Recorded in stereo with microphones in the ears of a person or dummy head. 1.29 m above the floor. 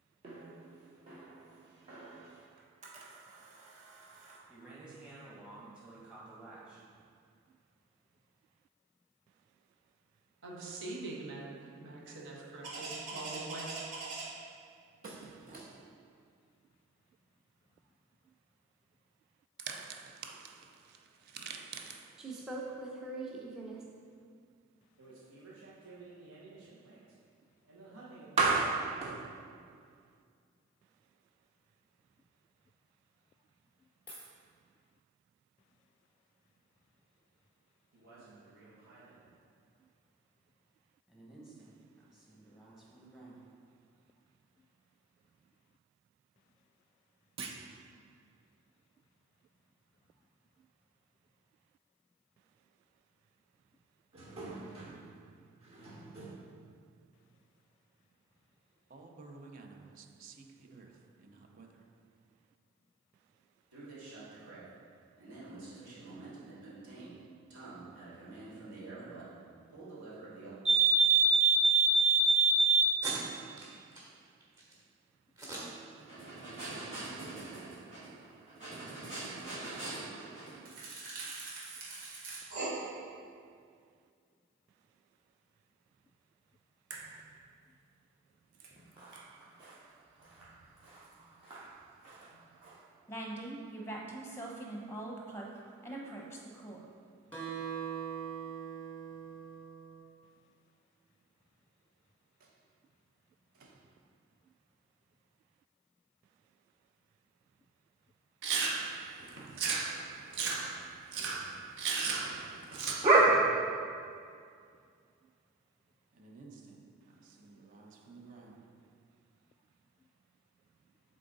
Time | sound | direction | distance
0.2 | footsteps | 30° right (ahead or behind) | 1.4 m
2.6 | a camera shutter | 40° right (ahead or behind) | 1.2 m
4.5 | a man speaking | 5° right (ahead or behind) | 2 m
10.4 | a woman speaking | 70° right (ahead or behind) | 1.3 m
12.6 | a bird | 85° right | 1.6 m
15.0 | a squeak | 45° right (ahead or behind) | 0.7 m
19.6 | a crack | 55° right (ahead or behind) | 0.6 m
22.2 | a woman speaking | 5° right (ahead or behind) | 0.7 m
25.0 | a man speaking | 80° right | 0.8 m
28.4 | a door slam | 35° right (ahead or behind) | 1.1 m
34.1 | a dropped coin | 5° left (ahead or behind) | 1.3 m
37.9 | a man speaking | 60° right (ahead or behind) | 2 m
41.1 | a man speaking | centre (ahead or behind) | 1.6 m
47.4 | a clunk | 30° right (ahead or behind) | 0.5 m
54.1 | a drawer | 30° right (ahead or behind) | 1.3 m
58.9 | a man speaking | 45° right (ahead or behind) | 0.7 m
63.7 | a man speaking | 75° right (ahead or behind) | 2.5 m
70.7 | a fire alarm | 35° right (ahead or behind) | 0.9 m
73.0 | tape being pulled | 20° right (ahead or behind) | 1.6 m
76.0 | breathing | 30° right (ahead or behind) | 2 m
80.7 | a crack | 70° right (ahead or behind) | 2 m
82.5 | writing | 55° right (ahead or behind) | 1.6 m
86.9 | a crack | 70° right (ahead or behind) | 1.2 m
88.7 | footsteps | 5° right (ahead or behind) | 1.4 m
93.1 | a woman speaking | 15° left (ahead or behind) | 1.0 m
97.3 | a guitar | 10° left (ahead or behind) | 1.4 m
102.4 | a microwave | 45° right (ahead or behind) | 0.8 m
108.4 | chewing | 65° right (ahead or behind) | 0.9 m
113.0 | a dog barking | 15° right (ahead or behind) | 0.6 m
116.1 | a man speaking | 45° right (ahead or behind) | 1.0 m